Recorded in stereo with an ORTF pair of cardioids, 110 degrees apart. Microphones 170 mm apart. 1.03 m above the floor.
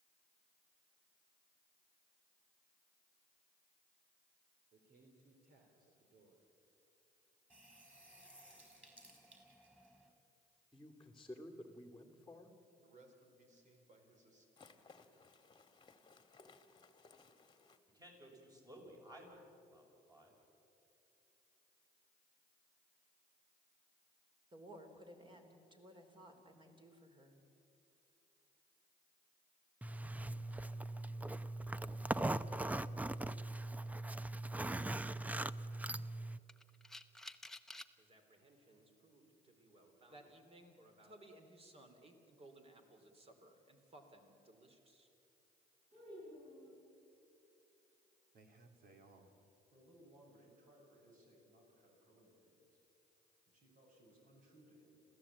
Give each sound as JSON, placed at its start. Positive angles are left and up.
{"t": 4.7, "sound": "a man speaking", "azimuth_deg": -65, "distance_m": 3.5}
{"t": 7.5, "sound": "a running tap", "azimuth_deg": -5, "distance_m": 5.0}
{"t": 10.7, "sound": "a man speaking", "azimuth_deg": 0, "distance_m": 2.5}
{"t": 12.8, "sound": "a man speaking", "azimuth_deg": -50, "distance_m": 5.0}
{"t": 14.6, "sound": "a rattle", "azimuth_deg": 25, "distance_m": 1.7}
{"t": 17.9, "sound": "a man speaking", "azimuth_deg": -25, "distance_m": 6.5}
{"t": 24.5, "sound": "a woman speaking", "azimuth_deg": -30, "distance_m": 3.5}
{"t": 29.8, "sound": "a zipper", "azimuth_deg": -10, "distance_m": 0.5}
{"t": 36.5, "sound": "breathing", "azimuth_deg": 0, "distance_m": 0.9}
{"t": 38.0, "sound": "a man speaking", "azimuth_deg": -35, "distance_m": 4.5}
{"t": 40.1, "sound": "a man speaking", "azimuth_deg": -35, "distance_m": 3.5}
{"t": 45.9, "sound": "a child speaking", "azimuth_deg": -45, "distance_m": 9.5}
{"t": 48.3, "sound": "a man speaking", "azimuth_deg": -60, "distance_m": 3.5}
{"t": 49.7, "sound": "a man speaking", "azimuth_deg": -50, "distance_m": 8.0}